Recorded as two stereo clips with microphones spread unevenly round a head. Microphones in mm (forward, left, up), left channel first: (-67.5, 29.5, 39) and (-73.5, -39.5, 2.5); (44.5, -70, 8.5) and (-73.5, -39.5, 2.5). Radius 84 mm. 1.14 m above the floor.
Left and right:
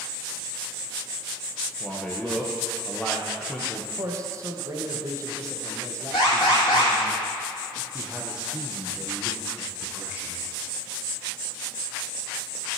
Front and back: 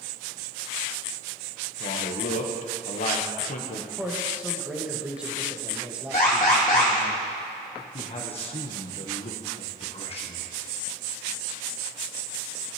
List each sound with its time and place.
1.8 s a man speaking: 20° right, 1.1 m
4.0 s a man speaking: 115° right, 1.6 m
6.1 s an alarm: 35° left, 2.5 m
7.9 s a man speaking: 45° right, 1.0 m